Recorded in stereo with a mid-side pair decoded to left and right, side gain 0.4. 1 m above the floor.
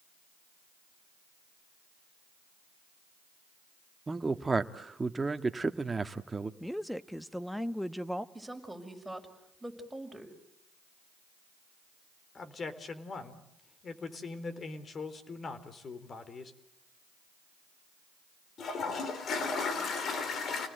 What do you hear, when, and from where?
4.1 s a man speaking: 25° right, 1.6 m
6.6 s a woman speaking: 5° left, 1.3 m
8.3 s a woman speaking: 5° right, 6 m
12.3 s a man speaking: 45° left, 4 m
18.6 s a toilet flushing: 60° left, 4 m